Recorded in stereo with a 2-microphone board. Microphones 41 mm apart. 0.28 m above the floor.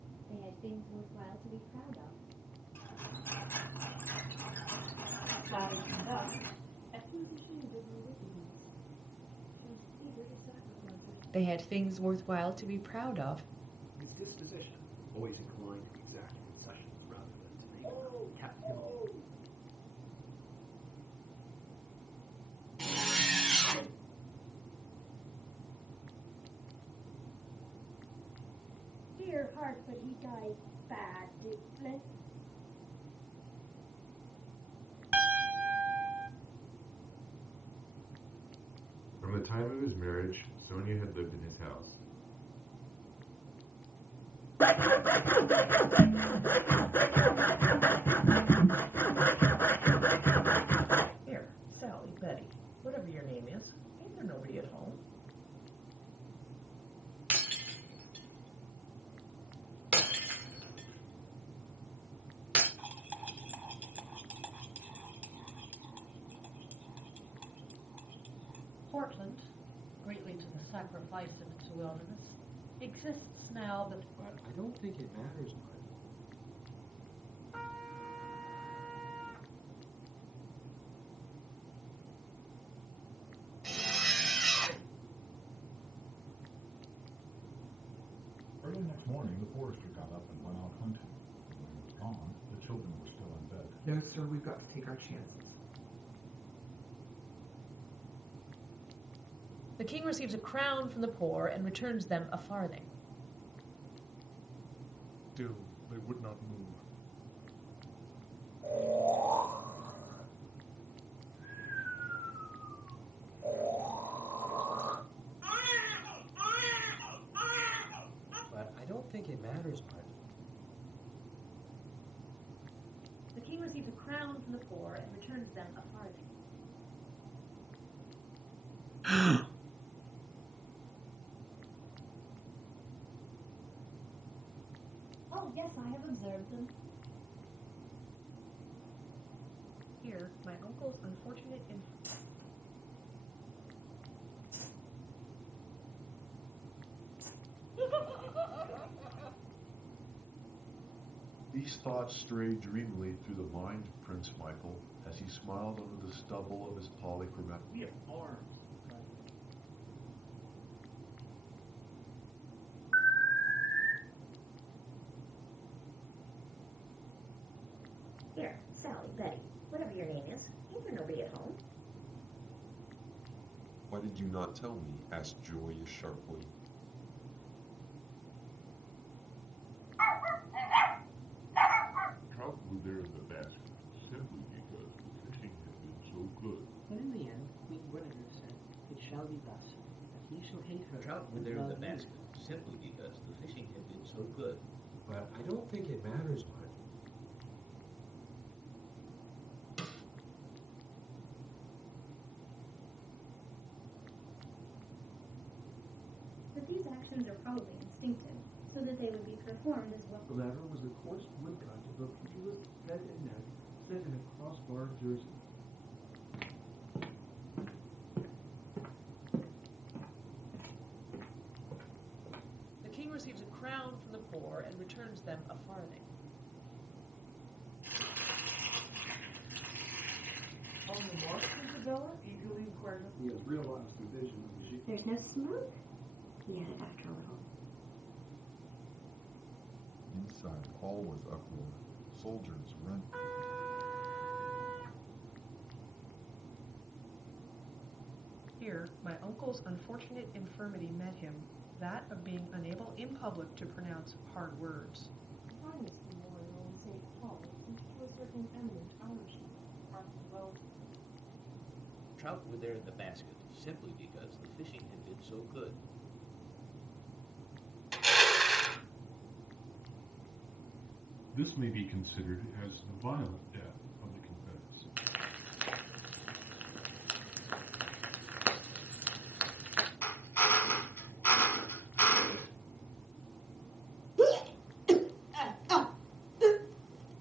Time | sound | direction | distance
0.3 | a woman speaking | 65° right (ahead or behind) | 6 m
2.8 | cutlery clinking | 65° left (ahead or behind) | 1.6 m
5.5 | a woman speaking | 75° right (ahead or behind) | 6.5 m
7.1 | a woman speaking | 45° right (ahead or behind) | 3 m
11.3 | a woman speaking | centre (ahead or behind) | 1.1 m
14.0 | a man speaking | 55° right (ahead or behind) | 3 m
17.8 | a bird | 70° right (ahead or behind) | 4 m
22.8 | a zipper | 15° left (ahead or behind) | 2.0 m
29.2 | a woman speaking | 35° right (ahead or behind) | 2 m
35.1 | a piano | 35° right (ahead or behind) | 0.9 m
39.2 | a man speaking | 40° left (ahead or behind) | 2.5 m
44.6 | scissors | 85° left | 0.5 m
51.3 | a woman speaking | 30° left (ahead or behind) | 1.2 m
57.3 | breaking glass | 35° right (ahead or behind) | 4 m
62.8 | cutlery clinking | 40° right (ahead or behind) | 1.2 m
68.9 | a man speaking | 30° right (ahead or behind) | 1.8 m
74.2 | a man speaking | 25° right (ahead or behind) | 1.8 m
77.5 | a trumpet | 10° left (ahead or behind) | 1.4 m
83.6 | a zipper | 20° left (ahead or behind) | 1.1 m
88.6 | a man speaking | 45° right (ahead or behind) | 6.5 m
93.8 | a woman speaking | 60° right (ahead or behind) | 4 m
99.8 | a woman speaking | 10° left (ahead or behind) | 0.9 m
105.4 | a man speaking | 20° right (ahead or behind) | 0.9 m
108.6 | snoring | 55° right (ahead or behind) | 6 m
115.4 | a baby crying | 70° right (ahead or behind) | 3 m
118.5 | a man speaking | 10° left (ahead or behind) | 1.2 m
123.3 | a woman speaking | 50° right (ahead or behind) | 3 m
129.0 | a gasp | 10° left (ahead or behind) | 0.8 m
135.3 | a woman speaking | 60° right (ahead or behind) | 6.5 m
140.0 | a woman speaking | 35° left (ahead or behind) | 1.1 m
142.0 | crumpling | 65° right (ahead or behind) | 6.5 m
147.8 | laughter | 20° right (ahead or behind) | 1.0 m
151.5 | a man speaking | 25° left (ahead or behind) | 1.6 m
157.7 | a man speaking | 70° right (ahead or behind) | 3 m
162.9 | an alarm | 55° left (ahead or behind) | 1.7 m
168.4 | a woman speaking | 65° right (ahead or behind) | 3.5 m
173.9 | a man speaking | centre (ahead or behind) | 1.1 m
180.0 | a dog barking | 35° left (ahead or behind) | 1.0 m
182.3 | a man speaking | 40° left (ahead or behind) | 1.6 m
186.9 | a man speaking | 30° left (ahead or behind) | 2 m
191.0 | a man speaking | 20° right (ahead or behind) | 3.5 m
195.1 | a man speaking | centre (ahead or behind) | 2 m
199.8 | a snare drum | 20° left (ahead or behind) | 0.8 m
206.6 | a woman speaking | 60° right (ahead or behind) | 4 m
210.3 | a man speaking | 30° right (ahead or behind) | 4.5 m
216.3 | footsteps | 10° right (ahead or behind) | 1.3 m
222.8 | a woman speaking | 15° right (ahead or behind) | 1.2 m
227.8 | chopping | 40° right (ahead or behind) | 6.5 m
230.9 | a woman speaking | 75° right (ahead or behind) | 5 m
233.2 | a man speaking | 50° right (ahead or behind) | 2.5 m
234.9 | a woman speaking | 60° right (ahead or behind) | 2.5 m
240.1 | a man speaking | 20° left (ahead or behind) | 0.9 m
243.1 | a trumpet | 25° right (ahead or behind) | 1.9 m
248.6 | a woman speaking | 20° right (ahead or behind) | 1.2 m
255.5 | a woman speaking | 60° right (ahead or behind) | 5 m
262.2 | a man speaking | centre (ahead or behind) | 1.4 m
267.9 | crushing | 5° left (ahead or behind) | 1.3 m
271.3 | a man speaking | 45° left (ahead or behind) | 1.9 m
275.0 | frying | 35° right (ahead or behind) | 1.2 m
280.0 | a drill | 55° left (ahead or behind) | 1.2 m
284.2 | a shout | 5° right (ahead or behind) | 2.5 m